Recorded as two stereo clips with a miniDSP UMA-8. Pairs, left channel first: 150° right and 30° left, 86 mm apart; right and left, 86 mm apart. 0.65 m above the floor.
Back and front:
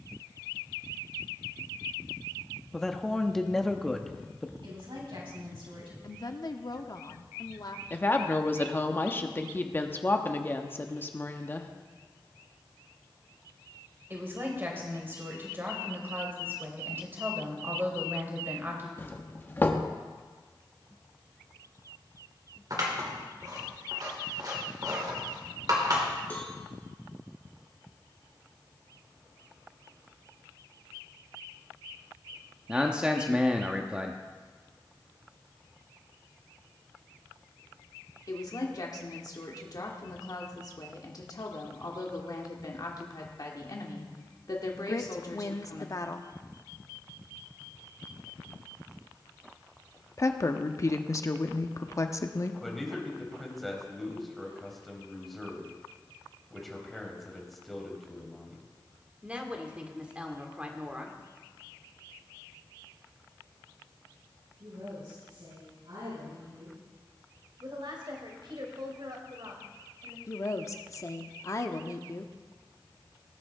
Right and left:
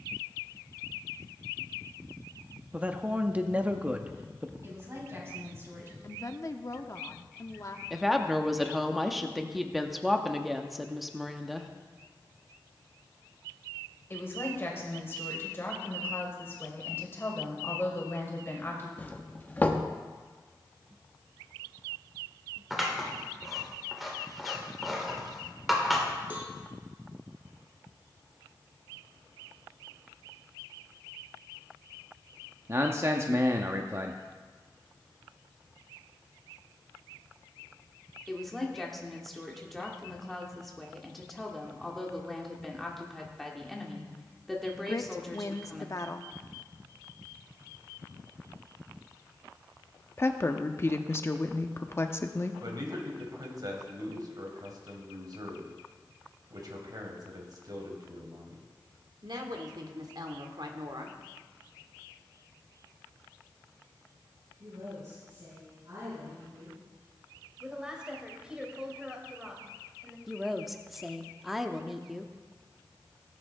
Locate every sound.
2.7 s a man speaking: 135° left, 0.8 m
4.6 s a woman speaking: 30° left, 4.5 m
6.0 s a woman speaking: 130° right, 0.9 m
7.9 s a woman speaking: 175° left, 0.9 m
14.1 s a woman speaking: 30° right, 3 m
19.0 s a doorbell: 130° right, 1.0 m
22.7 s scissors: straight ahead, 2.5 m
26.3 s a cowbell: 150° left, 1.8 m
32.7 s a man speaking: 100° left, 0.8 m
38.3 s a woman speaking: straight behind, 1.5 m
44.9 s a woman speaking: 120° right, 0.8 m
50.2 s a woman speaking: 130° right, 0.8 m
52.6 s a man speaking: 125° left, 3 m
59.2 s a woman speaking: 105° left, 1.7 m
64.6 s a woman speaking: 45° left, 6 m
67.6 s a woman speaking: 10° left, 2.5 m
70.3 s a woman speaking: 175° left, 0.9 m